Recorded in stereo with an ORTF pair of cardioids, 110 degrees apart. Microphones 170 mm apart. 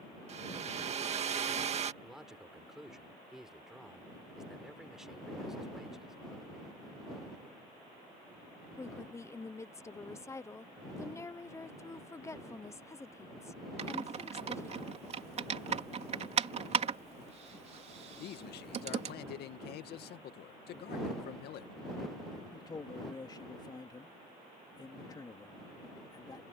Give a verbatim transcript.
The logical conclusion, easily drawn, is that every machine produces wages. Frequently, in the midst of a recital, the narrator, through forgetfulness, hesitates and thinks that these machines are planted in caves of Sepultura to guard them from pillage. He told her where she would find him in Maternity, and that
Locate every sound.
0.3 s a hair dryer: 40° right
2.0 s a man speaking: 5° right
8.8 s a woman speaking: 15° left
13.8 s typing on a keyboard: 40° right
18.2 s a man speaking: 70° left
22.5 s a man speaking: 25° left